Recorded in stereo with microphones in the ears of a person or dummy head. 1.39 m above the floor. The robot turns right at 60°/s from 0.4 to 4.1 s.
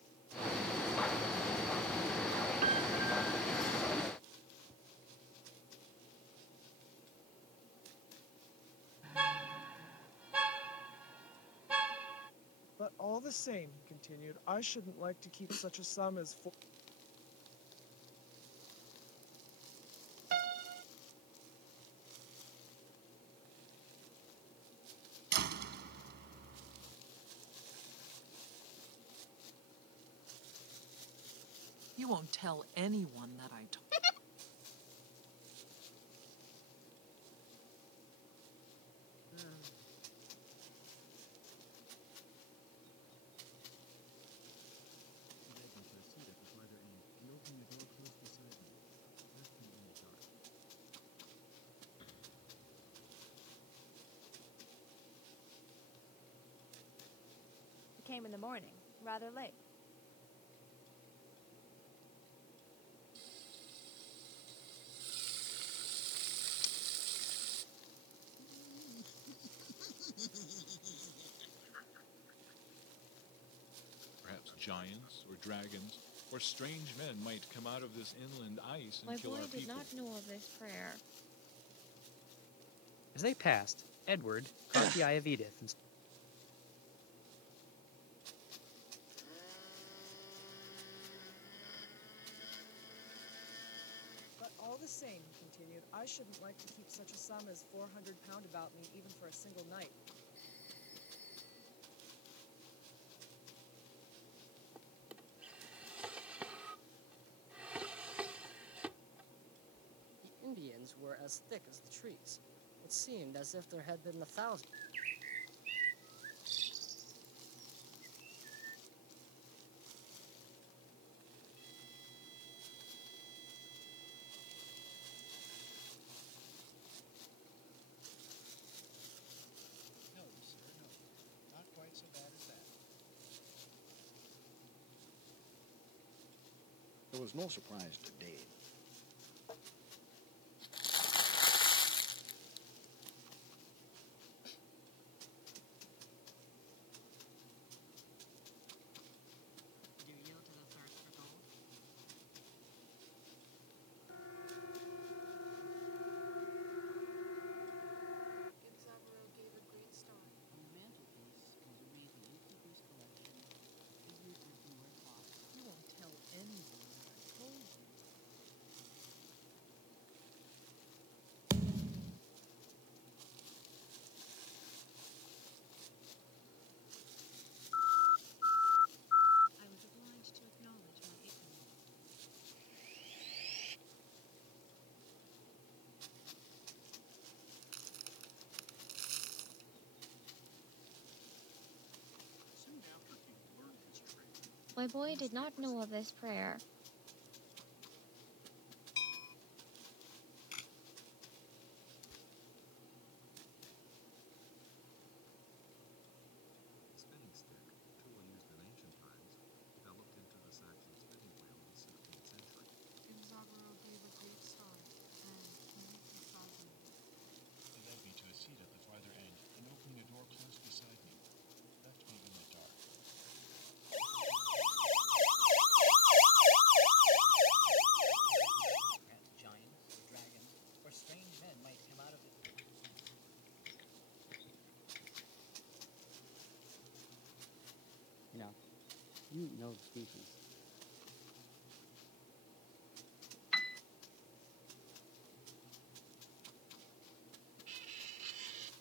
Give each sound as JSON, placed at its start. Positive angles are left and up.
{"t": 2.6, "sound": "a piano", "azimuth_deg": -40}
{"t": 4.7, "sound": "tapping", "side_deg": -15}
{"t": 9.0, "sound": "a car horn", "side_deg": -5}
{"t": 12.8, "sound": "a woman speaking", "side_deg": 40}
{"t": 15.5, "sound": "a snare drum", "side_deg": 50}
{"t": 20.3, "sound": "a piano", "side_deg": -50}
{"t": 25.3, "sound": "a door slam", "side_deg": -50}
{"t": 32.0, "sound": "a woman speaking", "side_deg": -75}
{"t": 33.9, "sound": "a giggle", "side_deg": 45}
{"t": 39.3, "sound": "laughter", "side_deg": 55}
{"t": 45.5, "sound": "a man speaking", "side_deg": 70}
{"t": 52.0, "sound": "an explosion", "side_deg": 25}
{"t": 58.0, "sound": "a woman speaking", "side_deg": 15}
{"t": 63.1, "sound": "frying", "side_deg": -50}
{"t": 66.6, "sound": "breaking glass", "side_deg": 75}
{"t": 68.4, "sound": "laughter", "side_deg": 75}
{"t": 74.2, "sound": "a man speaking", "side_deg": 60}
{"t": 79.1, "sound": "a woman speaking", "side_deg": 10}
{"t": 83.2, "sound": "a man speaking", "side_deg": 50}
{"t": 84.7, "sound": "a gasp", "side_deg": -60}
{"t": 89.1, "sound": "a blender", "side_deg": 15}
{"t": 94.4, "sound": "a woman speaking", "side_deg": 45}
{"t": 100.3, "sound": "a phone ringing", "side_deg": 10}
{"t": 104.8, "sound": "a drawer", "side_deg": -5}
{"t": 110.2, "sound": "a man speaking", "side_deg": -50}
{"t": 114.7, "sound": "a bird", "side_deg": -40}
{"t": 121.6, "sound": "a violin", "side_deg": -65}
{"t": 130.1, "sound": "a man speaking", "side_deg": 45}
{"t": 137.1, "sound": "a man speaking", "side_deg": -15}
{"t": 139.5, "sound": "crumpling", "side_deg": 25}
{"t": 144.4, "sound": "a snare drum", "side_deg": 55}
{"t": 150.0, "sound": "a man speaking", "side_deg": 75}
{"t": 154.1, "sound": "a siren", "side_deg": 80}
{"t": 158.6, "sound": "a woman speaking", "side_deg": -80}
{"t": 160.5, "sound": "a woman speaking", "side_deg": -15}
{"t": 165.5, "sound": "a woman speaking", "side_deg": -20}
{"t": 171.5, "sound": "a thud", "side_deg": -15}
{"t": 177.7, "sound": "a siren", "side_deg": 55}
{"t": 179.6, "sound": "a woman speaking", "side_deg": 40}
{"t": 182.6, "sound": "sawing", "side_deg": -35}
{"t": 187.6, "sound": "a crack", "side_deg": -85}
{"t": 192.6, "sound": "a man speaking", "side_deg": 85}
{"t": 194.8, "sound": "a woman speaking", "side_deg": -20}
{"t": 199.0, "sound": "a bell", "side_deg": 25}
{"t": 200.5, "sound": "a camera shutter", "side_deg": 45}
{"t": 202.0, "sound": "tearing paper", "side_deg": 75}
{"t": 206.9, "sound": "a man speaking", "side_deg": 85}
{"t": 213.1, "sound": "a woman speaking", "side_deg": -80}
{"t": 217.8, "sound": "a man speaking", "side_deg": -35}
{"t": 223.9, "sound": "a siren", "side_deg": 40}
{"t": 229.1, "sound": "a man speaking", "side_deg": 45}
{"t": 232.4, "sound": "a pop", "side_deg": 50}
{"t": 238.3, "sound": "a man speaking", "side_deg": 25}
{"t": 243.5, "sound": "a piano", "side_deg": 0}
{"t": 247.7, "sound": "cutlery clinking", "side_deg": -40}